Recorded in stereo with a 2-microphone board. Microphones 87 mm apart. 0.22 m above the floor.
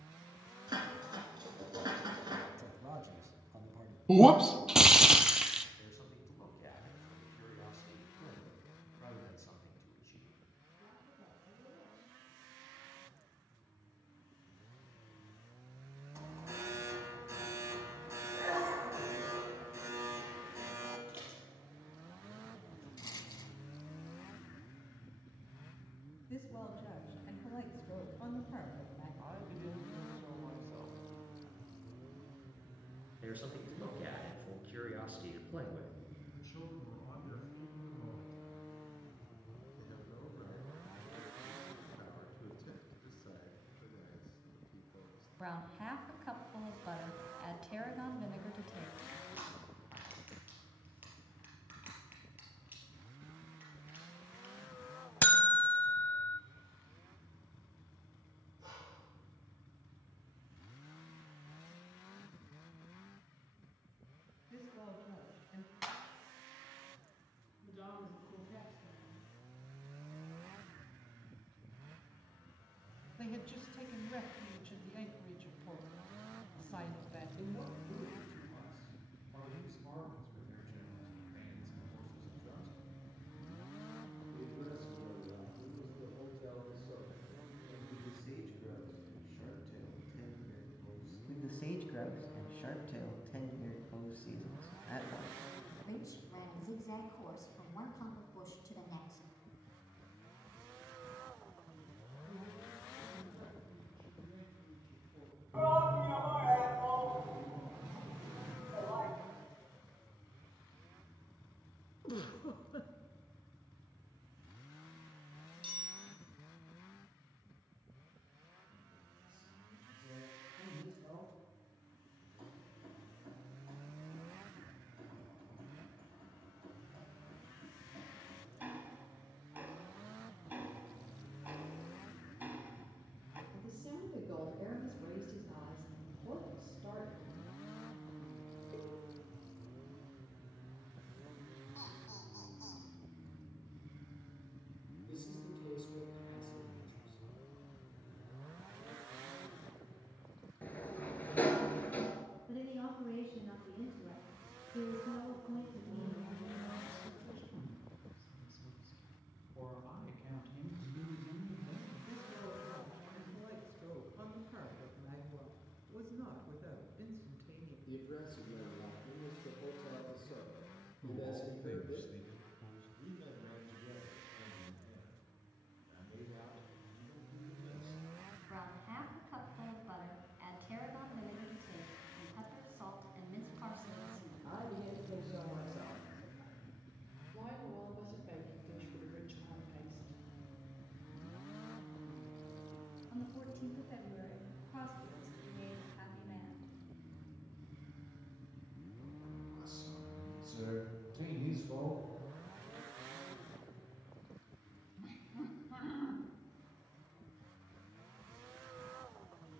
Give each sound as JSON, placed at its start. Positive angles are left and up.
{"t": 0.7, "sound": "dishes clattering", "side_deg": -55, "distance_m": 2.0}
{"t": 2.6, "sound": "a man speaking", "side_deg": -40, "distance_m": 1.2}
{"t": 4.1, "sound": "breaking glass", "side_deg": -5, "distance_m": 0.7}
{"t": 5.8, "sound": "a man speaking", "side_deg": 35, "distance_m": 2.0}
{"t": 10.8, "sound": "a woman speaking", "side_deg": -45, "distance_m": 2.5}
{"t": 16.1, "sound": "an alarm", "side_deg": -35, "distance_m": 1.2}
{"t": 21.1, "sound": "dishes clattering", "side_deg": -30, "distance_m": 4.0}
{"t": 23.0, "sound": "a rattle", "side_deg": 50, "distance_m": 0.6}
{"t": 26.3, "sound": "a woman speaking", "side_deg": 25, "distance_m": 1.4}
{"t": 29.2, "sound": "a woman speaking", "side_deg": -25, "distance_m": 1.5}
{"t": 33.2, "sound": "a man speaking", "side_deg": -20, "distance_m": 2.5}
{"t": 36.3, "sound": "a man speaking", "side_deg": 40, "distance_m": 2.5}
{"t": 39.8, "sound": "a man speaking", "side_deg": 60, "distance_m": 2.0}
{"t": 45.4, "sound": "a woman speaking", "side_deg": -10, "distance_m": 1.0}
{"t": 49.0, "sound": "crushing", "side_deg": -20, "distance_m": 3.0}
{"t": 55.2, "sound": "a buzzer", "side_deg": 20, "distance_m": 0.5}
{"t": 58.6, "sound": "breathing", "side_deg": -50, "distance_m": 5.0}
{"t": 64.5, "sound": "a woman speaking", "side_deg": 15, "distance_m": 1.5}
{"t": 65.8, "sound": "a clap", "side_deg": 0, "distance_m": 1.8}
{"t": 67.6, "sound": "a woman speaking", "side_deg": 0, "distance_m": 3.5}
{"t": 73.2, "sound": "a man speaking", "side_deg": 15, "distance_m": 1.2}
{"t": 77.4, "sound": "a man speaking", "side_deg": -40, "distance_m": 4.0}
{"t": 84.3, "sound": "a man speaking", "side_deg": -75, "distance_m": 6.5}
{"t": 87.9, "sound": "a man speaking", "side_deg": 5, "distance_m": 2.0}
{"t": 91.3, "sound": "a man speaking", "side_deg": 20, "distance_m": 1.0}
{"t": 95.8, "sound": "a woman speaking", "side_deg": 40, "distance_m": 1.7}
{"t": 102.3, "sound": "a man speaking", "side_deg": -75, "distance_m": 4.5}
{"t": 105.5, "sound": "a shout", "side_deg": -20, "distance_m": 2.0}
{"t": 112.0, "sound": "a giggle", "side_deg": 70, "distance_m": 0.8}
{"t": 115.6, "sound": "a chime", "side_deg": -75, "distance_m": 3.5}
{"t": 118.7, "sound": "a man speaking", "side_deg": -70, "distance_m": 4.0}
{"t": 122.4, "sound": "keys jangling", "side_deg": -80, "distance_m": 5.5}
{"t": 128.6, "sound": "ticking", "side_deg": -20, "distance_m": 1.0}
{"t": 133.5, "sound": "a woman speaking", "side_deg": -65, "distance_m": 5.0}
{"t": 138.7, "sound": "a cowbell", "side_deg": -5, "distance_m": 2.5}
{"t": 141.8, "sound": "laughter", "side_deg": 25, "distance_m": 1.3}
{"t": 145.1, "sound": "a man speaking", "side_deg": 60, "distance_m": 3.5}
{"t": 150.6, "sound": "a sliding door", "side_deg": 20, "distance_m": 1.0}
{"t": 152.5, "sound": "a woman speaking", "side_deg": -10, "distance_m": 2.0}
{"t": 155.9, "sound": "a woman speaking", "side_deg": -25, "distance_m": 4.0}
{"t": 162.1, "sound": "a woman speaking", "side_deg": -30, "distance_m": 2.0}
{"t": 167.9, "sound": "a man speaking", "side_deg": 60, "distance_m": 2.5}
{"t": 171.0, "sound": "a man speaking", "side_deg": 15, "distance_m": 1.3}
{"t": 173.0, "sound": "a man speaking", "side_deg": -65, "distance_m": 3.5}
{"t": 178.5, "sound": "a woman speaking", "side_deg": -20, "distance_m": 2.5}
{"t": 184.4, "sound": "a woman speaking", "side_deg": -55, "distance_m": 5.0}
{"t": 187.3, "sound": "a woman speaking", "side_deg": -20, "distance_m": 4.0}
{"t": 193.1, "sound": "a woman speaking", "side_deg": 20, "distance_m": 1.6}
{"t": 199.0, "sound": "a man speaking", "side_deg": -55, "distance_m": 5.0}
{"t": 205.0, "sound": "laughter", "side_deg": 0, "distance_m": 1.9}